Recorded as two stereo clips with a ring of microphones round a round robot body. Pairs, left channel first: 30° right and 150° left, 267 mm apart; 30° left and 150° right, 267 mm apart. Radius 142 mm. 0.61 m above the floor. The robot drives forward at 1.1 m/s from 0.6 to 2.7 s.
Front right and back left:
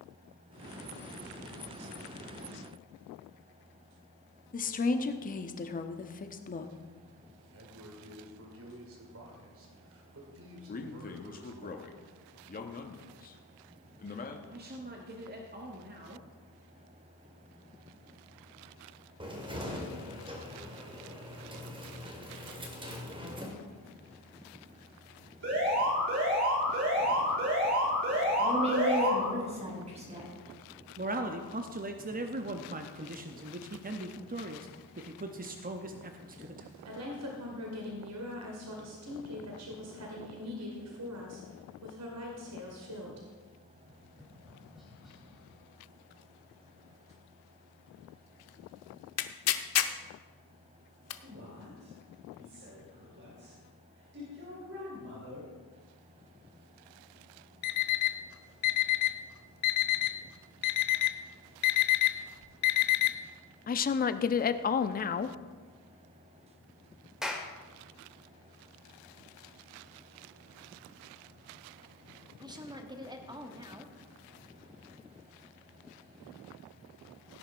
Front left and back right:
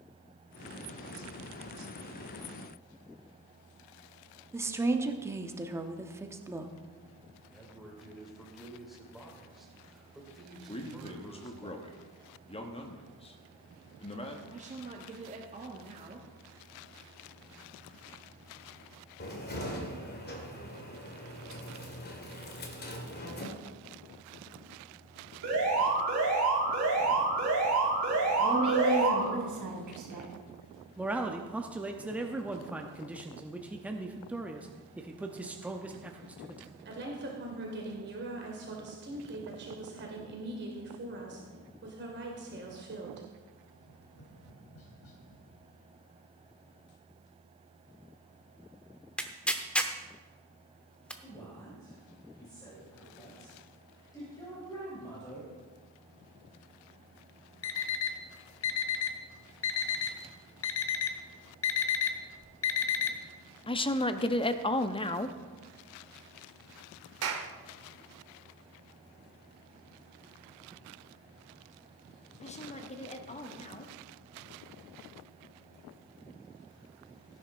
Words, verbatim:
The stranger gazed at her with a fixed look. Green things were growing, young onions. And the man... I shall not give it at all now. Morality postulates that everyone finds conditions in which he can be victorious if he puts his strongest efforts to it. At length, upon her getting nearer, I saw distinctly that she was heading immediately for us, with her right sails filled. What? He said it to us. Did your grandmother... I shall not get it at all now. I shall not get it at all now.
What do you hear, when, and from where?
4.5 s a woman speaking: 75° right, 1.1 m
7.4 s a man speaking: 120° left, 2.5 m
10.7 s a man speaking: 20° right, 1.1 m
14.5 s a woman speaking: 165° left, 1.3 m
19.2 s a cupboard door: 80° left, 1.9 m
25.4 s an alarm: straight behind, 5.5 m
28.4 s a woman speaking: 145° right, 4 m
31.0 s a man speaking: 130° left, 0.8 m
36.9 s a woman speaking: 165° left, 2.5 m
43.8 s tapping: 60° left, 3.5 m
49.2 s tearing paper: 55° right, 0.9 m
51.2 s a man speaking: 105° left, 3.5 m
57.6 s an alarm clock: 10° right, 0.9 m
63.7 s a woman speaking: 20° right, 0.7 m
67.2 s a clap: 120° right, 1.5 m
72.4 s a woman speaking: 85° left, 1.1 m